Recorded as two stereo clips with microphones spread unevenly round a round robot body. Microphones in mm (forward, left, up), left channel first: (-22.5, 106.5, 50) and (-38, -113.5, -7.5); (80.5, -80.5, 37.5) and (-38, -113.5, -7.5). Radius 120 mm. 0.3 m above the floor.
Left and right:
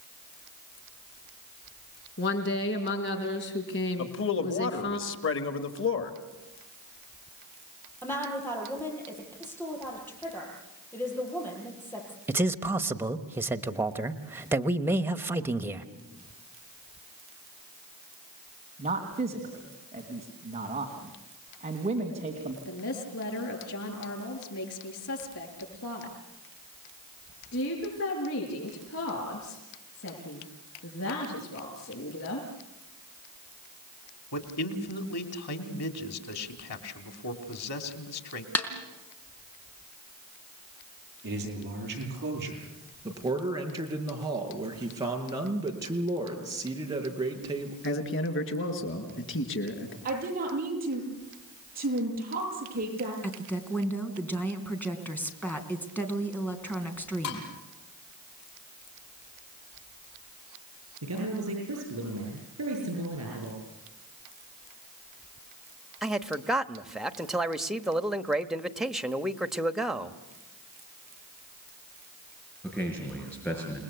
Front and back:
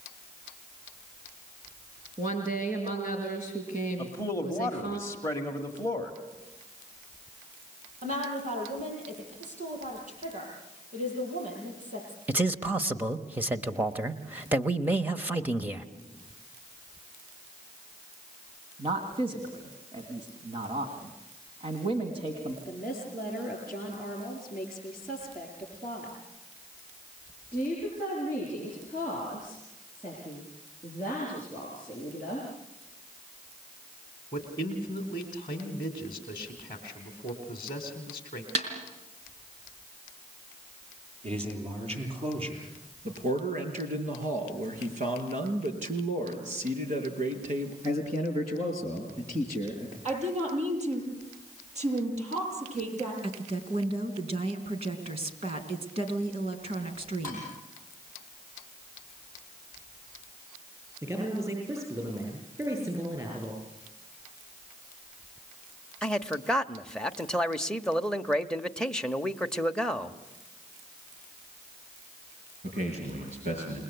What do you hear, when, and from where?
2.2 s a woman speaking: 130° left, 4 m
4.0 s a man speaking: 105° left, 1.8 m
8.0 s a woman speaking: 165° left, 8.5 m
12.3 s a man speaking: 145° right, 1.1 m
18.8 s a man speaking: 145° right, 3 m
22.6 s a woman speaking: 110° left, 7 m
27.5 s a woman speaking: 115° left, 6 m
34.3 s a man speaking: 90° left, 3 m
38.5 s a snare drum: 170° left, 4.5 m
41.2 s a man speaking: 135° right, 9.5 m
43.0 s a man speaking: 165° right, 4.5 m
47.8 s a man speaking: 125° left, 4.5 m
50.0 s a woman speaking: 145° right, 9 m
53.2 s a woman speaking: 175° left, 3.5 m
57.2 s dishes clattering: 100° left, 6 m
61.0 s a man speaking: 100° right, 10 m
66.0 s a man speaking: 125° right, 1.0 m
72.6 s a man speaking: 170° left, 5.5 m